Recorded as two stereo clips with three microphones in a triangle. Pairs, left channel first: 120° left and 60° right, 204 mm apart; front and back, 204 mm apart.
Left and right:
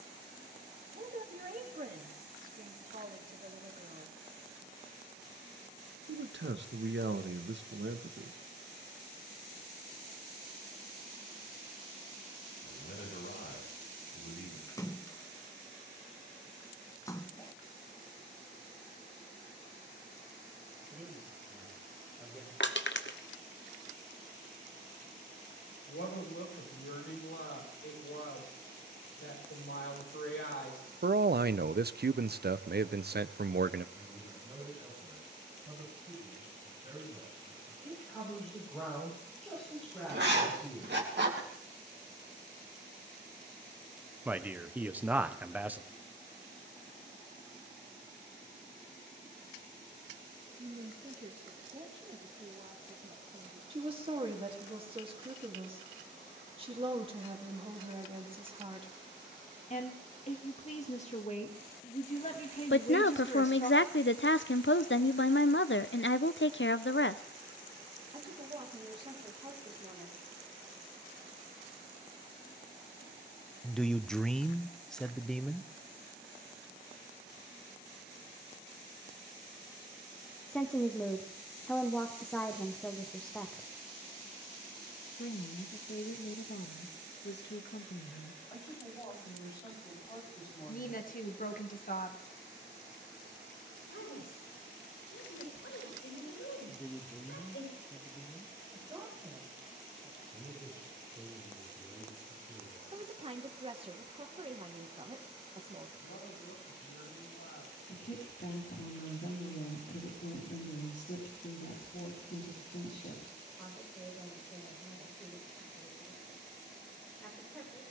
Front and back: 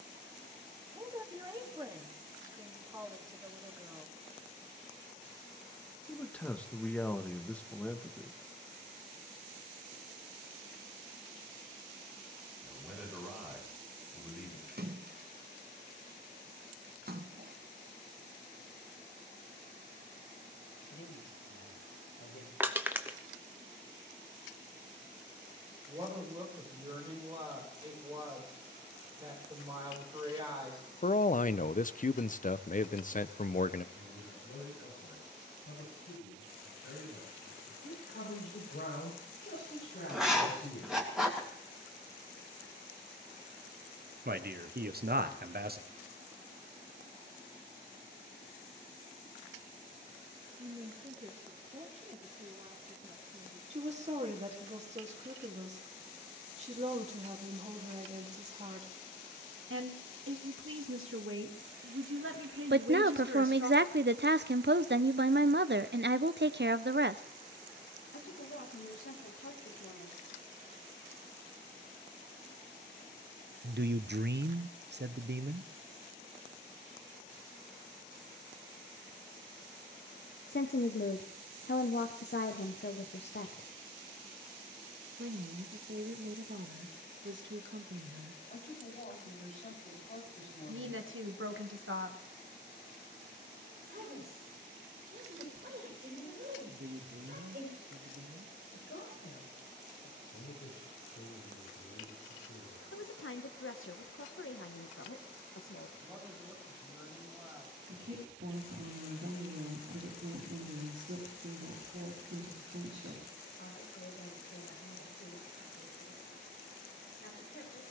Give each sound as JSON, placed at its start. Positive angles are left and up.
{"t": 0.9, "sound": "a woman speaking", "azimuth_deg": -110, "distance_m": 2.0}
{"t": 6.1, "sound": "a man speaking", "azimuth_deg": -85, "distance_m": 1.2}
{"t": 12.6, "sound": "a man speaking", "azimuth_deg": 90, "distance_m": 7.5}
{"t": 14.7, "sound": "a splash", "azimuth_deg": -170, "distance_m": 0.8}
{"t": 20.9, "sound": "a man speaking", "azimuth_deg": 25, "distance_m": 8.0}
{"t": 22.6, "sound": "crushing", "azimuth_deg": 100, "distance_m": 1.0}
{"t": 25.9, "sound": "a woman speaking", "azimuth_deg": 110, "distance_m": 5.5}
{"t": 31.0, "sound": "a man speaking", "azimuth_deg": -40, "distance_m": 0.5}
{"t": 34.0, "sound": "a man speaking", "azimuth_deg": 5, "distance_m": 9.5}
{"t": 37.8, "sound": "a man speaking", "azimuth_deg": 40, "distance_m": 9.0}
{"t": 40.1, "sound": "writing", "azimuth_deg": -95, "distance_m": 2.5}
{"t": 44.2, "sound": "a man speaking", "azimuth_deg": -145, "distance_m": 1.0}
{"t": 50.6, "sound": "a woman speaking", "azimuth_deg": -125, "distance_m": 3.0}
{"t": 53.7, "sound": "a woman speaking", "azimuth_deg": -125, "distance_m": 2.5}
{"t": 59.7, "sound": "a woman speaking", "azimuth_deg": 175, "distance_m": 2.0}
{"t": 62.7, "sound": "a woman speaking", "azimuth_deg": 145, "distance_m": 0.6}
{"t": 68.1, "sound": "a woman speaking", "azimuth_deg": 5, "distance_m": 3.5}
{"t": 73.6, "sound": "a man speaking", "azimuth_deg": -155, "distance_m": 0.6}
{"t": 80.5, "sound": "a woman speaking", "azimuth_deg": 35, "distance_m": 1.0}
{"t": 85.2, "sound": "a woman speaking", "azimuth_deg": 155, "distance_m": 1.6}
{"t": 88.5, "sound": "a woman speaking", "azimuth_deg": 50, "distance_m": 8.0}
{"t": 90.7, "sound": "a woman speaking", "azimuth_deg": 170, "distance_m": 1.7}
{"t": 93.8, "sound": "a woman speaking", "azimuth_deg": 135, "distance_m": 7.5}
{"t": 96.7, "sound": "a man speaking", "azimuth_deg": -155, "distance_m": 1.5}
{"t": 98.7, "sound": "a woman speaking", "azimuth_deg": 15, "distance_m": 7.0}
{"t": 100.3, "sound": "a man speaking", "azimuth_deg": 25, "distance_m": 6.5}
{"t": 102.9, "sound": "a woman speaking", "azimuth_deg": 0, "distance_m": 1.5}
{"t": 106.0, "sound": "a woman speaking", "azimuth_deg": 100, "distance_m": 7.5}
{"t": 107.9, "sound": "a woman speaking", "azimuth_deg": 155, "distance_m": 4.0}
{"t": 113.6, "sound": "a woman speaking", "azimuth_deg": 40, "distance_m": 8.5}